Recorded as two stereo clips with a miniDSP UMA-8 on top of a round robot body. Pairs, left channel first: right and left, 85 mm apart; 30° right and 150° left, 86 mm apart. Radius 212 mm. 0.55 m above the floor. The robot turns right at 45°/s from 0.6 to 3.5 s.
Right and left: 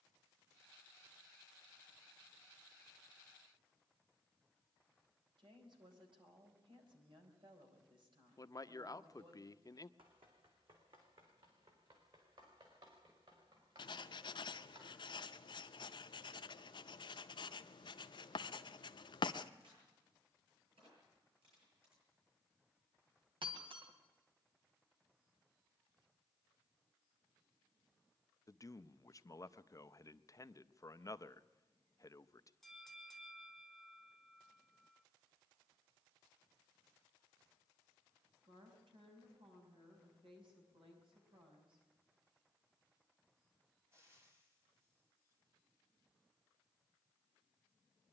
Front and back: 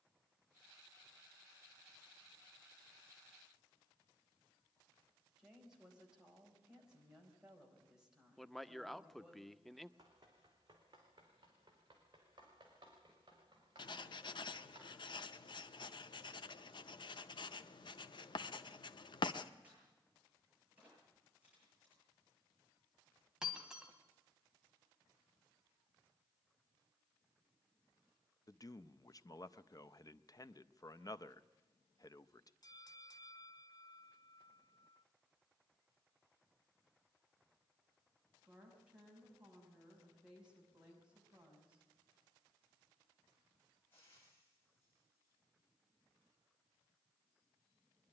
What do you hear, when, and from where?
5.4 s a woman speaking: 70° left, 4.5 m
8.4 s a man speaking: 115° right, 0.9 m
10.0 s running footsteps: 105° left, 3 m; by 14.8 s 115° left, 8.5 m
13.8 s writing: 60° right, 0.5 m
19.6 s a crack: 80° left, 8.5 m
23.4 s breaking glass: 70° left, 1.7 m
28.5 s a man speaking: 55° right, 0.9 m
32.6 s a bell: 5° right, 1.5 m
38.4 s a woman speaking: 75° left, 4.5 m
43.9 s frying: 30° left, 5.5 m